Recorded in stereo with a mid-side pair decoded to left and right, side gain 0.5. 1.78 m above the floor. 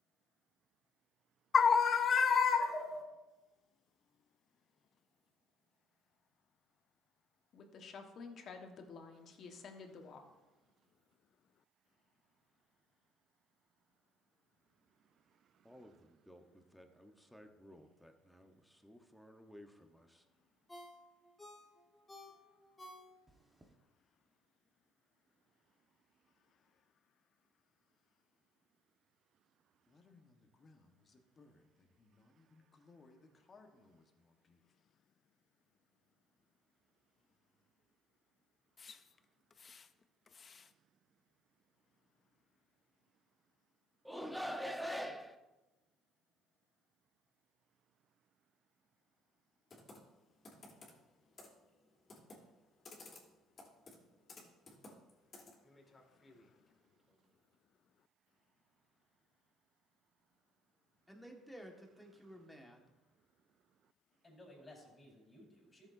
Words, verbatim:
With the shuffling tread of the blind, he ascended the wall. All of them built with that outside world that now was so far away from us. Lettering on the ground was a bird that knew not even glory. The cardinal was more beautiful. Talk freely. And they dared to think you were mad. And knowing less of me than you do, she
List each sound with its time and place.
1.5 s a scream: 40° left, 0.5 m; by 3.0 s 50° left, 2 m
7.5 s a woman speaking: 55° left, 1.5 m
15.7 s a man speaking: 5° left, 1.1 m
20.7 s a ringtone: 15° left, 3 m
23.3 s chewing: 15° right, 1.4 m
29.9 s a man speaking: 35° left, 1.4 m
38.8 s a splash: 35° left, 0.5 m
44.0 s a shout: straight ahead, 1.0 m
49.7 s typing on a keyboard: 40° left, 3 m
55.6 s a man speaking: 25° left, 2.5 m
61.1 s a man speaking: 5° left, 1.8 m
64.2 s a man speaking: 25° left, 4.5 m